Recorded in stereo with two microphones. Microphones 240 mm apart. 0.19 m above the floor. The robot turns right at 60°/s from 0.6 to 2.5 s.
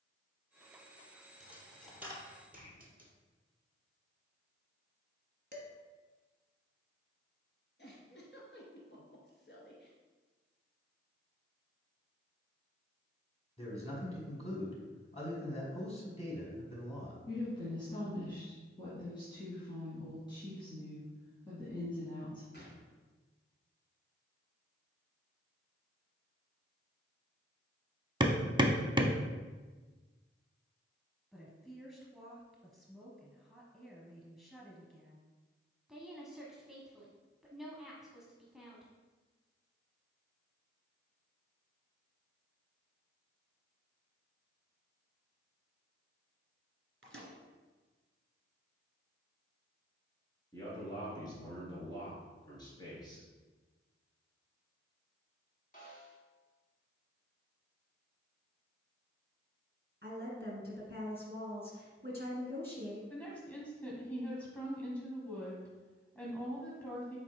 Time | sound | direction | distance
1.4 | a dropped coin | 30° left (ahead or behind) | 1.3 m
5.5 | dishes clattering | 45° left (ahead or behind) | 1.3 m
7.8 | a giggle | 50° left (ahead or behind) | 1.3 m
13.6 | a man speaking | 25° left (ahead or behind) | 1.8 m
17.3 | a woman speaking | 20° left (ahead or behind) | 1.8 m
22.5 | a gunshot | 45° left (ahead or behind) | 1.1 m
28.2 | hammering | 20° right (ahead or behind) | 0.6 m
31.3 | a woman speaking | centre (ahead or behind) | 1.6 m
35.9 | a woman speaking | centre (ahead or behind) | 1.1 m
47.0 | a microwave | 55° right (ahead or behind) | 1.8 m
50.5 | a man speaking | 15° left (ahead or behind) | 3 m
55.7 | a snare drum | 35° left (ahead or behind) | 1.9 m
60.0 | a woman speaking | 45° right (ahead or behind) | 2 m
63.1 | a woman speaking | 5° left (ahead or behind) | 1.5 m